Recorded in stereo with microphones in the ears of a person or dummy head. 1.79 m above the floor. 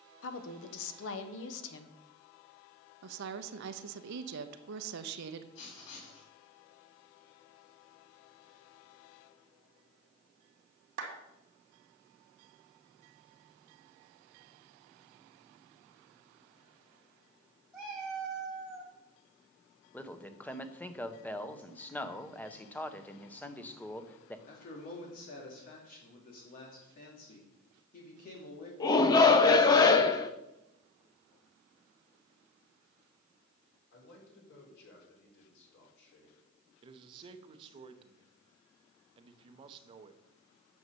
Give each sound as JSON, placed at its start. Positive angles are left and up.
{"t": 0.2, "sound": "a woman speaking", "side_deg": 80, "distance_m": 1.5}
{"t": 3.0, "sound": "a woman speaking", "side_deg": -75, "distance_m": 0.9}
{"t": 5.5, "sound": "writing", "side_deg": 40, "distance_m": 4.0}
{"t": 11.0, "sound": "a clap", "side_deg": -65, "distance_m": 2.5}
{"t": 17.7, "sound": "a cat meowing", "side_deg": -5, "distance_m": 3.0}
{"t": 19.9, "sound": "a man speaking", "side_deg": 10, "distance_m": 0.8}
{"t": 24.5, "sound": "a man speaking", "side_deg": 50, "distance_m": 3.0}
{"t": 28.8, "sound": "a shout", "side_deg": 20, "distance_m": 0.7}
{"t": 33.9, "sound": "a man speaking", "side_deg": 75, "distance_m": 4.5}
{"t": 36.8, "sound": "a man speaking", "side_deg": -30, "distance_m": 0.8}